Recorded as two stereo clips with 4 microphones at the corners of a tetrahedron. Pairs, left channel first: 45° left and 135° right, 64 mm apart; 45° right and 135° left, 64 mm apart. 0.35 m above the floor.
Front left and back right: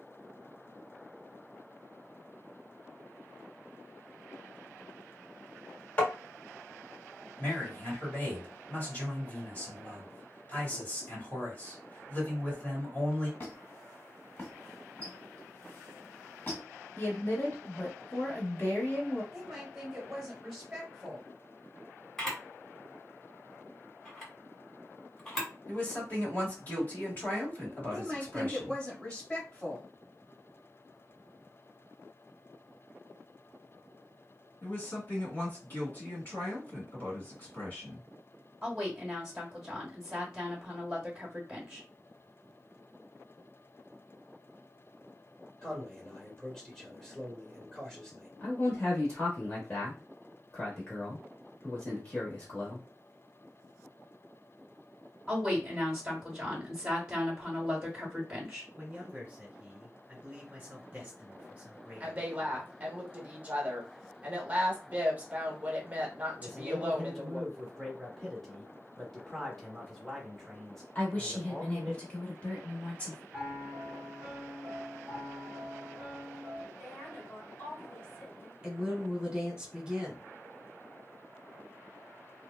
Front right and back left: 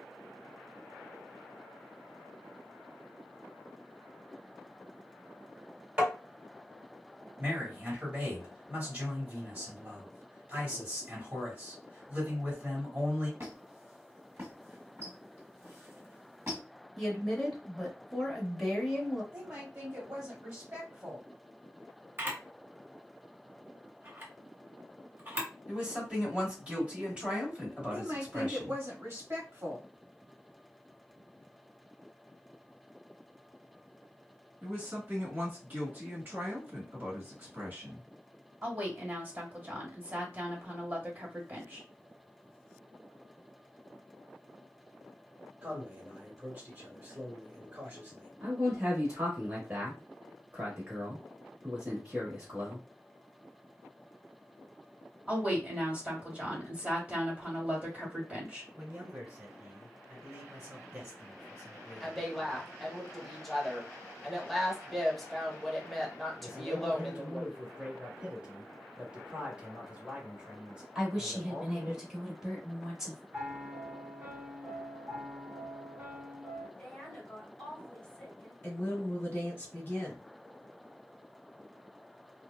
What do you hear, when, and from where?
6.0 s tapping: 85° left, 1.6 m
7.4 s a man speaking: 85° left, 1.9 m
13.4 s a squeak: 95° left, 1.5 m
17.0 s a woman speaking: 45° left, 1.0 m
19.3 s a woman speaking: 150° left, 1.5 m
22.2 s a camera shutter: 120° left, 1.6 m
25.7 s a woman speaking: 75° left, 1.7 m
27.9 s a woman speaking: 110° left, 1.3 m
34.6 s a woman speaking: 95° left, 1.9 m
38.6 s a woman speaking: 150° left, 1.2 m
45.6 s a man speaking: 115° left, 1.3 m
48.4 s a man speaking: 85° left, 1.0 m
55.3 s a woman speaking: 155° left, 1.4 m
58.8 s a man speaking: 170° left, 1.6 m
62.0 s a woman speaking: 130° right, 0.8 m
66.4 s a man speaking: 120° left, 1.2 m
71.0 s a woman speaking: 65° left, 1.1 m
73.3 s a piano: 160° left, 1.5 m
76.8 s a woman speaking: 25° left, 1.7 m
78.6 s a woman speaking: 65° right, 1.3 m